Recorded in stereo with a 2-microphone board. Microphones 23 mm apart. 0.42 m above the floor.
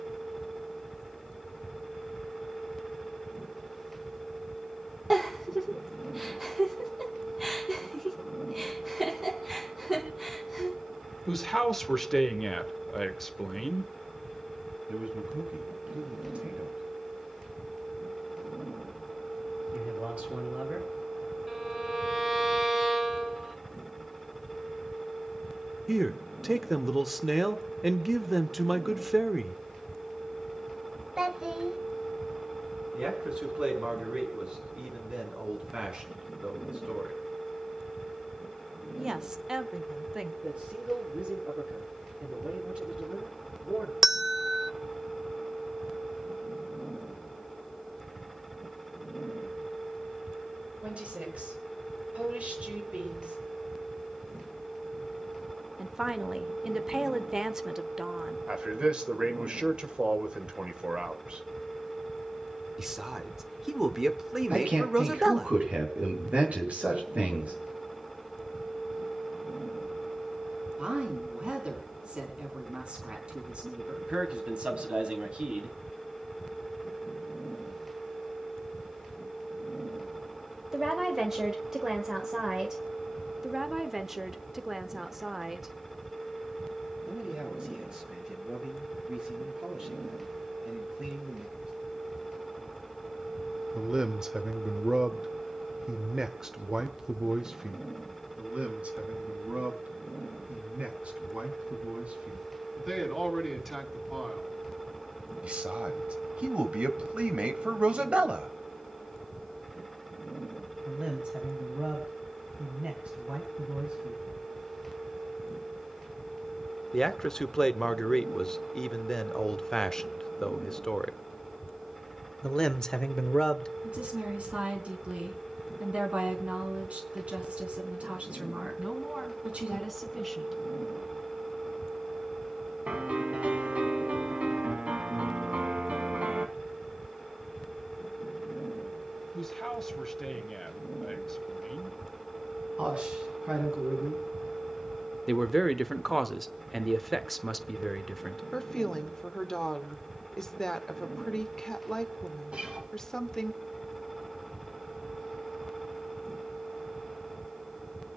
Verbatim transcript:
Whose house we're staying at, I explain. There was no cookie. Cookie potatoes. You have lost one lover? Here, take them, little snail, and give them to my good fairy. Daddy. The actress who played Marguerite was even then old-fashioned, though historic. Yes, everyone thinks that single whizzing uppercut and the way in which it was delivered warned. twenty-six. Polish stewed beans. And finally, in the pale advancement of dawn. After this, the rain was sure to fall within twenty-four hours. Besides, he will be a playmate for Rosabella. I can't think who could have invented such things. Fine weather, said every muskrat to his neighbor. Kirk has been subsidizing Rakid. The rabbi ventured to glance outside. The rabbi ventured to glance outside. How many hours he had spent in rubbing, greasing, and polishing them, and in cleaning the knickers. The limbs having been rubbed, he next wiped the boy's feet. The limbs having been rubbed, he next wiped the boy's feet. But they had already attacked the pile. Besides, he will be a playmate for Rosabella. The limbs having been rubbed, he next wiped the boy's feet. The actress who played Marguerite was even then old-fashioned, though historic. The limbs having been rubbed. Princess Mary sighed deeply, and thereby acknowledged the justice of Natasha's remark. No more, but she that is sufficient. Whose house we're staying at, I explain. Hush, cried Uncle Wiggily. They were very different causes, and the effects must be very different. Her feeling for her daughter is that of a pretty cat-like woman, or something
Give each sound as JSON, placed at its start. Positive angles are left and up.
{"t": 5.1, "sound": "a giggle", "side_deg": -10, "distance_m": 4.5}
{"t": 11.3, "sound": "a man speaking", "side_deg": 5, "distance_m": 1.4}
{"t": 14.9, "sound": "a man speaking", "side_deg": -60, "distance_m": 2.0}
{"t": 19.7, "sound": "a man speaking", "side_deg": -70, "distance_m": 6.5}
{"t": 21.5, "sound": "a violin", "side_deg": -15, "distance_m": 1.9}
{"t": 25.9, "sound": "a man speaking", "side_deg": -10, "distance_m": 0.9}
{"t": 31.2, "sound": "a child speaking", "side_deg": -30, "distance_m": 1.1}
{"t": 32.9, "sound": "a man speaking", "side_deg": -40, "distance_m": 5.0}
{"t": 39.0, "sound": "a woman speaking", "side_deg": -30, "distance_m": 1.0}
{"t": 40.4, "sound": "a man speaking", "side_deg": -55, "distance_m": 8.0}
{"t": 44.0, "sound": "a bell", "side_deg": -15, "distance_m": 0.7}
{"t": 50.8, "sound": "a woman speaking", "side_deg": -65, "distance_m": 8.5}
{"t": 55.8, "sound": "a woman speaking", "side_deg": -25, "distance_m": 1.1}
{"t": 58.5, "sound": "a man speaking", "side_deg": -50, "distance_m": 1.9}
{"t": 62.8, "sound": "a man speaking", "side_deg": -20, "distance_m": 1.3}
{"t": 64.5, "sound": "a man speaking", "side_deg": -70, "distance_m": 8.5}
{"t": 70.8, "sound": "a woman speaking", "side_deg": -55, "distance_m": 4.5}
{"t": 74.0, "sound": "a man speaking", "side_deg": -55, "distance_m": 3.5}
{"t": 80.7, "sound": "a woman speaking", "side_deg": -20, "distance_m": 1.6}
{"t": 83.4, "sound": "a woman speaking", "side_deg": -15, "distance_m": 0.8}
{"t": 87.1, "sound": "a man speaking", "side_deg": -35, "distance_m": 7.0}
{"t": 93.7, "sound": "a man speaking", "side_deg": -30, "distance_m": 1.0}
{"t": 98.4, "sound": "a man speaking", "side_deg": -65, "distance_m": 3.5}
{"t": 102.8, "sound": "a man speaking", "side_deg": 0, "distance_m": 5.0}
{"t": 105.4, "sound": "a man speaking", "side_deg": -60, "distance_m": 1.8}
{"t": 110.8, "sound": "a man speaking", "side_deg": -55, "distance_m": 3.5}
{"t": 116.9, "sound": "a man speaking", "side_deg": 20, "distance_m": 0.8}
{"t": 122.4, "sound": "a man speaking", "side_deg": 30, "distance_m": 1.0}
{"t": 123.8, "sound": "a woman speaking", "side_deg": -70, "distance_m": 5.0}
{"t": 128.8, "sound": "a woman speaking", "side_deg": -5, "distance_m": 3.5}
{"t": 132.9, "sound": "a piano", "side_deg": -75, "distance_m": 2.0}
{"t": 139.3, "sound": "a man speaking", "side_deg": 15, "distance_m": 1.9}
{"t": 142.8, "sound": "a man speaking", "side_deg": -50, "distance_m": 4.5}
{"t": 145.3, "sound": "a man speaking", "side_deg": 0, "distance_m": 0.9}
{"t": 148.5, "sound": "a woman speaking", "side_deg": 25, "distance_m": 1.2}
{"t": 152.5, "sound": "a guitar", "side_deg": -55, "distance_m": 2.5}